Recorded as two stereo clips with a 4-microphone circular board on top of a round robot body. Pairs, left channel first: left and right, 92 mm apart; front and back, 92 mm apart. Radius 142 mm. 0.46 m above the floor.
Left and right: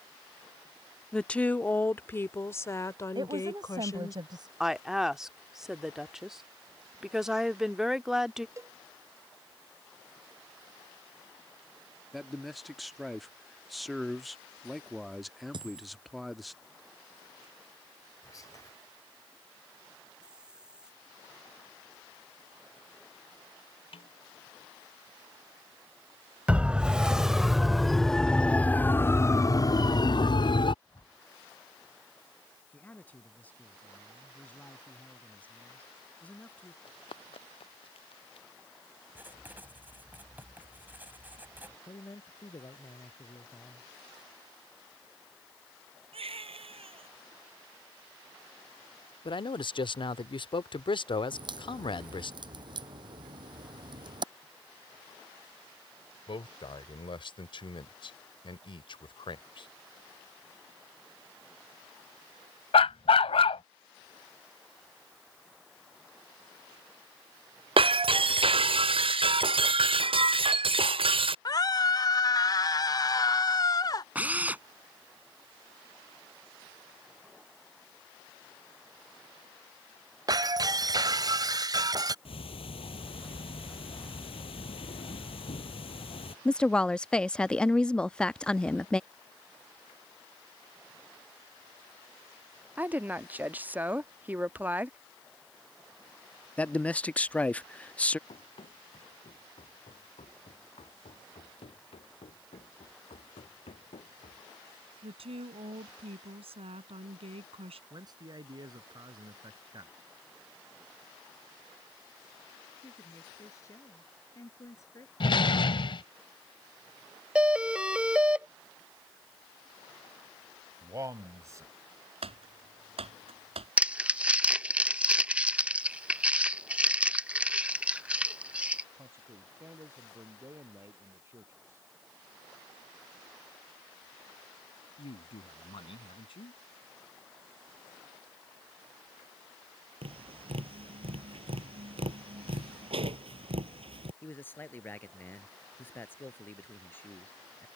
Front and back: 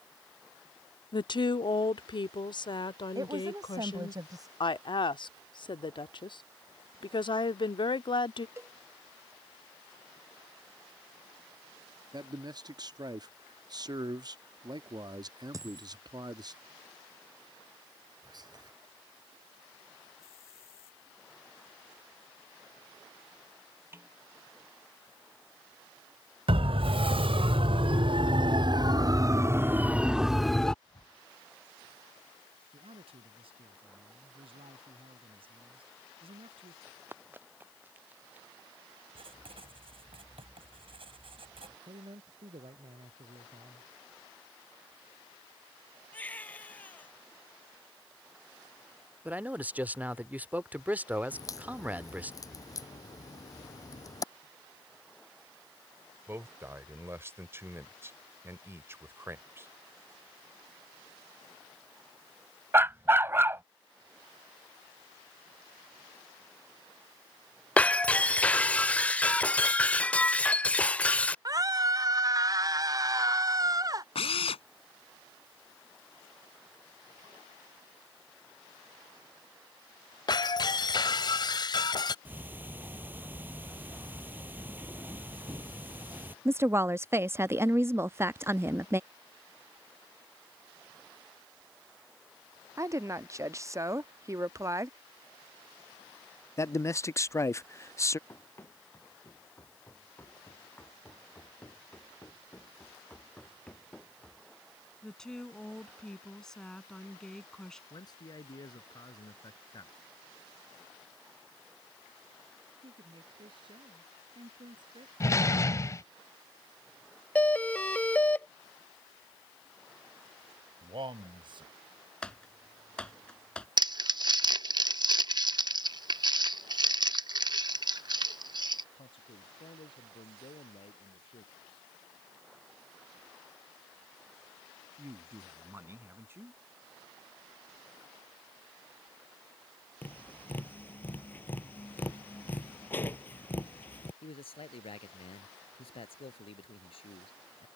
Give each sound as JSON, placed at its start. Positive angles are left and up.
{"t": 1.1, "sound": "a woman speaking", "azimuth_deg": 10}
{"t": 3.1, "sound": "a woman speaking", "azimuth_deg": -130}
{"t": 4.6, "sound": "a woman speaking", "azimuth_deg": -5}
{"t": 8.6, "sound": "a cowbell", "azimuth_deg": -130}
{"t": 12.1, "sound": "a man speaking", "azimuth_deg": 180}
{"t": 15.5, "sound": "a dropped coin", "azimuth_deg": -125}
{"t": 18.2, "sound": "whispering", "azimuth_deg": 140}
{"t": 20.2, "sound": "a hiss", "azimuth_deg": -10}
{"t": 23.9, "sound": "a snare drum", "azimuth_deg": 115}
{"t": 26.5, "sound": "a siren", "azimuth_deg": -170}
{"t": 30.9, "sound": "a whoosh", "azimuth_deg": 50}
{"t": 32.7, "sound": "a man speaking", "azimuth_deg": 165}
{"t": 36.9, "sound": "running footsteps", "azimuth_deg": 110}
{"t": 39.1, "sound": "writing", "azimuth_deg": -160}
{"t": 41.9, "sound": "a man speaking", "azimuth_deg": 145}
{"t": 46.1, "sound": "a baby crying", "azimuth_deg": -75}
{"t": 49.2, "sound": "a man speaking", "azimuth_deg": 110}
{"t": 51.3, "sound": "a crack", "azimuth_deg": -55}
{"t": 56.3, "sound": "a man speaking", "azimuth_deg": 115}
{"t": 62.7, "sound": "a dog barking", "azimuth_deg": 115}
{"t": 67.8, "sound": "breaking glass", "azimuth_deg": -75}
{"t": 71.5, "sound": "a scream", "azimuth_deg": 135}
{"t": 74.2, "sound": "a drill", "azimuth_deg": -15}
{"t": 80.3, "sound": "breaking glass", "azimuth_deg": -45}
{"t": 82.2, "sound": "ticking", "azimuth_deg": 110}
{"t": 86.5, "sound": "a woman speaking", "azimuth_deg": 160}
{"t": 92.8, "sound": "a woman speaking", "azimuth_deg": -150}
{"t": 96.6, "sound": "a man speaking", "azimuth_deg": 25}
{"t": 98.3, "sound": "running footsteps", "azimuth_deg": 65}
{"t": 105.0, "sound": "a woman speaking", "azimuth_deg": -85}
{"t": 107.9, "sound": "a man speaking", "azimuth_deg": -45}
{"t": 112.8, "sound": "a woman speaking", "azimuth_deg": 145}
{"t": 115.2, "sound": "a door slam", "azimuth_deg": 60}
{"t": 117.3, "sound": "a doorbell", "azimuth_deg": -35}
{"t": 120.8, "sound": "a man speaking", "azimuth_deg": -145}
{"t": 122.2, "sound": "typing on a keyboard", "azimuth_deg": -80}
{"t": 123.8, "sound": "crumpling", "azimuth_deg": -165}
{"t": 128.9, "sound": "a man speaking", "azimuth_deg": -25}
{"t": 135.0, "sound": "a man speaking", "azimuth_deg": 115}
{"t": 140.0, "sound": "tapping", "azimuth_deg": -70}
{"t": 144.2, "sound": "a man speaking", "azimuth_deg": 20}